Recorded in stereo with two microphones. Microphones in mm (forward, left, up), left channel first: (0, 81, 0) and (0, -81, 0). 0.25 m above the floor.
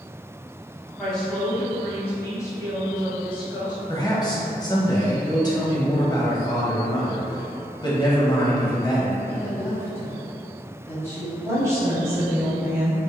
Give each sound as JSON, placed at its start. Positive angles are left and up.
{"t": 1.0, "sound": "a woman speaking", "side_deg": 5, "distance_m": 1.9}
{"t": 3.9, "sound": "a man speaking", "side_deg": 25, "distance_m": 1.0}
{"t": 9.3, "sound": "a woman speaking", "side_deg": 15, "distance_m": 1.5}
{"t": 11.4, "sound": "a woman speaking", "side_deg": -20, "distance_m": 1.1}